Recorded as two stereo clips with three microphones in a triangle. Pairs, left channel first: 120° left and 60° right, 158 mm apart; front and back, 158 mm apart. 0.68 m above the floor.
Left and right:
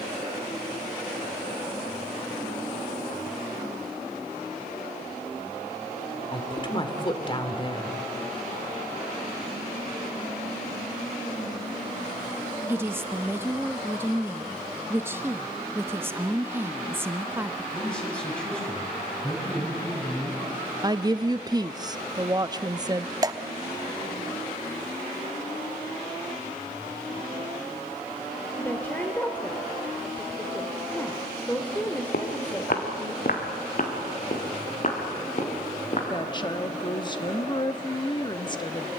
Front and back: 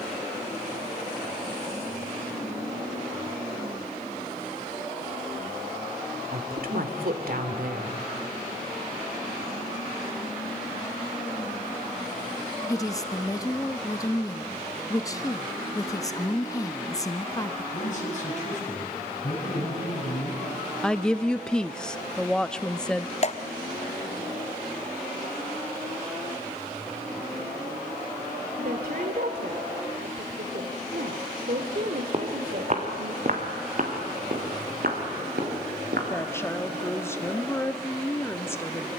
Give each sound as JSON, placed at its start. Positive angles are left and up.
{"t": 6.3, "sound": "a woman speaking", "azimuth_deg": 175, "distance_m": 2.5}
{"t": 12.7, "sound": "a woman speaking", "azimuth_deg": -10, "distance_m": 1.0}
{"t": 17.7, "sound": "a man speaking", "azimuth_deg": 35, "distance_m": 6.0}
{"t": 20.8, "sound": "a woman speaking", "azimuth_deg": -80, "distance_m": 0.7}
{"t": 23.2, "sound": "dripping", "azimuth_deg": -5, "distance_m": 0.7}
{"t": 28.6, "sound": "a woman speaking", "azimuth_deg": -160, "distance_m": 1.9}
{"t": 32.1, "sound": "footsteps", "azimuth_deg": 130, "distance_m": 3.5}
{"t": 36.1, "sound": "a woman speaking", "azimuth_deg": 70, "distance_m": 1.2}